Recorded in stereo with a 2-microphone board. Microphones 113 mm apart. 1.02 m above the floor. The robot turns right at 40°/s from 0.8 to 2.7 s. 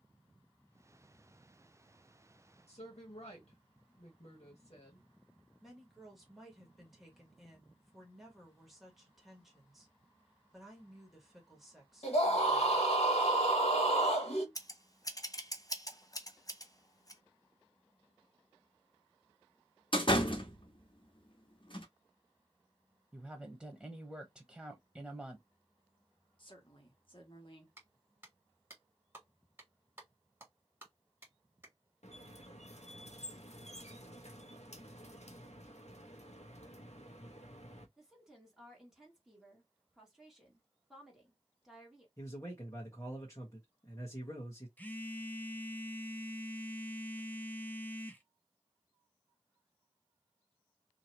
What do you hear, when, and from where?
2.7 s a woman speaking: 65° left (ahead or behind), 1.3 m
5.6 s a woman speaking: 5° right (ahead or behind), 1.7 m
12.0 s a scream: 65° left (ahead or behind), 1.4 m
14.6 s scissors: 35° left (ahead or behind), 0.6 m
19.9 s a door slam: 50° left (ahead or behind), 0.9 m
23.1 s a woman speaking: 5° right (ahead or behind), 0.8 m
26.4 s a woman speaking: 50° left (ahead or behind), 1.5 m
27.8 s a clap: 20° right (ahead or behind), 2 m
32.0 s a squeak: 90° left, 0.7 m
38.0 s a woman speaking: 5° right (ahead or behind), 1.6 m
42.2 s a man speaking: 30° left (ahead or behind), 1.2 m
44.8 s a phone buzzing: 15° left (ahead or behind), 0.6 m